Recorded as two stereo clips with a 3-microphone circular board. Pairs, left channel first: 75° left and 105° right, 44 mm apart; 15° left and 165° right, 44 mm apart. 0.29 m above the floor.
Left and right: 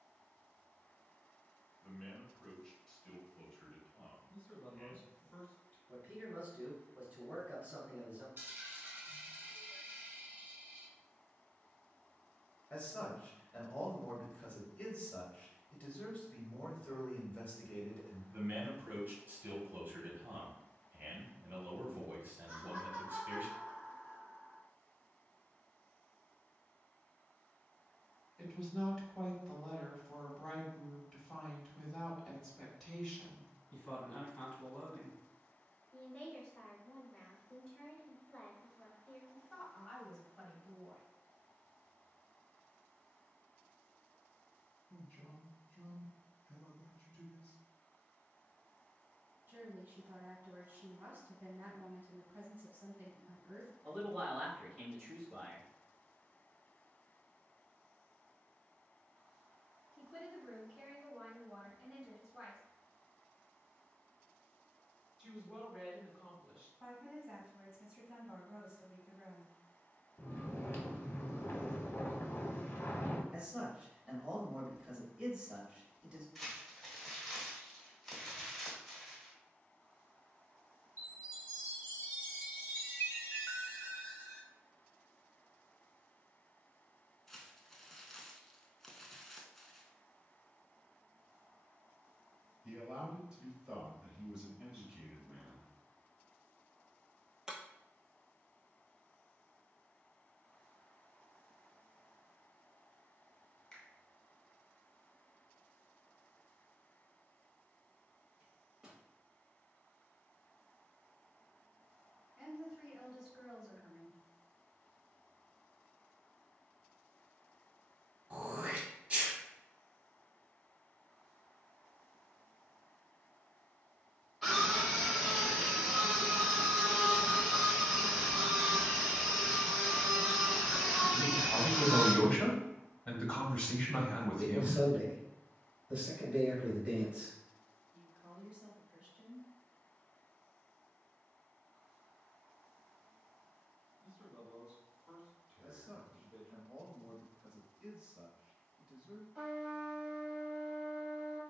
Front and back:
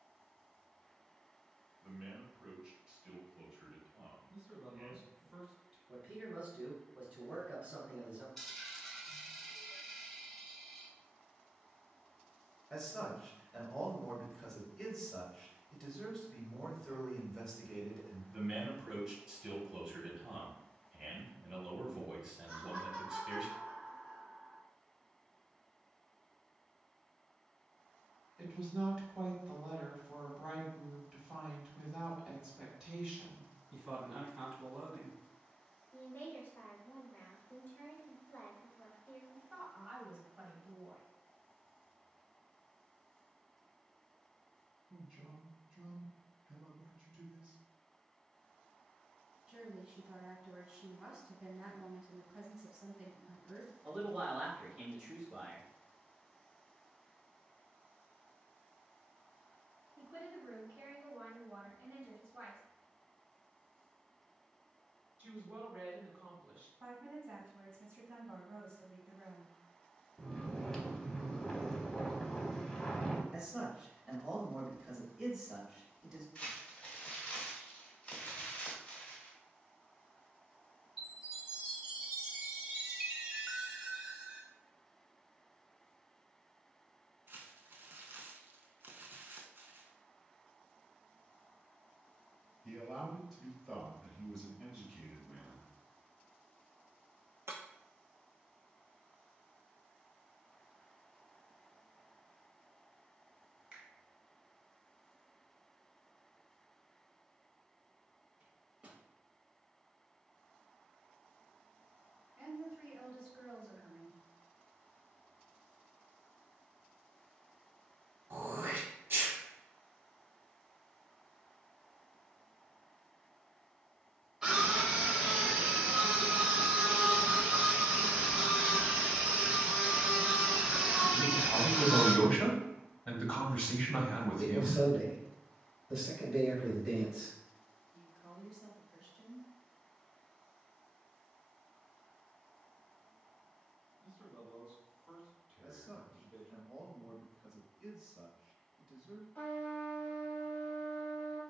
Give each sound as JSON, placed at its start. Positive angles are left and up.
{"t": 1.8, "sound": "a man speaking", "azimuth_deg": 145, "distance_m": 1.0}
{"t": 4.3, "sound": "a man speaking", "azimuth_deg": 130, "distance_m": 1.8}
{"t": 5.9, "sound": "a man speaking", "azimuth_deg": -125, "distance_m": 1.5}
{"t": 8.4, "sound": "a dropped coin", "azimuth_deg": -70, "distance_m": 0.9}
{"t": 12.7, "sound": "a man speaking", "azimuth_deg": 90, "distance_m": 1.0}
{"t": 18.3, "sound": "a man speaking", "azimuth_deg": -90, "distance_m": 1.3}
{"t": 22.5, "sound": "laughter", "azimuth_deg": -100, "distance_m": 1.2}
{"t": 28.4, "sound": "a woman speaking", "azimuth_deg": 150, "distance_m": 1.3}
{"t": 33.7, "sound": "a man speaking", "azimuth_deg": 130, "distance_m": 1.9}
{"t": 35.9, "sound": "a woman speaking", "azimuth_deg": 10, "distance_m": 1.1}
{"t": 39.4, "sound": "a woman speaking", "azimuth_deg": 145, "distance_m": 1.3}
{"t": 44.9, "sound": "a man speaking", "azimuth_deg": 140, "distance_m": 1.6}
{"t": 49.5, "sound": "a woman speaking", "azimuth_deg": -95, "distance_m": 1.4}
{"t": 53.8, "sound": "a man speaking", "azimuth_deg": 150, "distance_m": 1.7}
{"t": 60.0, "sound": "a woman speaking", "azimuth_deg": -175, "distance_m": 1.4}
{"t": 65.2, "sound": "a woman speaking", "azimuth_deg": -175, "distance_m": 1.8}
{"t": 66.8, "sound": "a woman speaking", "azimuth_deg": -175, "distance_m": 2.0}
{"t": 70.2, "sound": "snoring", "azimuth_deg": 95, "distance_m": 0.7}
{"t": 73.3, "sound": "a man speaking", "azimuth_deg": -110, "distance_m": 1.0}
{"t": 76.3, "sound": "crumpling", "azimuth_deg": -5, "distance_m": 1.2}
{"t": 81.0, "sound": "a chime", "azimuth_deg": 125, "distance_m": 1.3}
{"t": 87.3, "sound": "crumpling", "azimuth_deg": 160, "distance_m": 0.5}
{"t": 92.6, "sound": "a man speaking", "azimuth_deg": -75, "distance_m": 1.3}
{"t": 97.5, "sound": "breaking glass", "azimuth_deg": -175, "distance_m": 0.9}
{"t": 103.7, "sound": "a finger snap", "azimuth_deg": 140, "distance_m": 1.2}
{"t": 108.4, "sound": "a microwave", "azimuth_deg": -155, "distance_m": 0.9}
{"t": 112.4, "sound": "a woman speaking", "azimuth_deg": -175, "distance_m": 1.8}
{"t": 118.3, "sound": "throat clearing", "azimuth_deg": -155, "distance_m": 1.0}
{"t": 124.4, "sound": "a scream", "azimuth_deg": 170, "distance_m": 0.9}
{"t": 131.1, "sound": "a man speaking", "azimuth_deg": 50, "distance_m": 1.2}
{"t": 134.4, "sound": "a man speaking", "azimuth_deg": -100, "distance_m": 1.6}
{"t": 137.9, "sound": "a woman speaking", "azimuth_deg": -95, "distance_m": 1.2}
{"t": 144.0, "sound": "a man speaking", "azimuth_deg": -125, "distance_m": 1.4}
{"t": 145.6, "sound": "a man speaking", "azimuth_deg": -95, "distance_m": 0.9}
{"t": 149.3, "sound": "a trumpet", "azimuth_deg": -35, "distance_m": 0.8}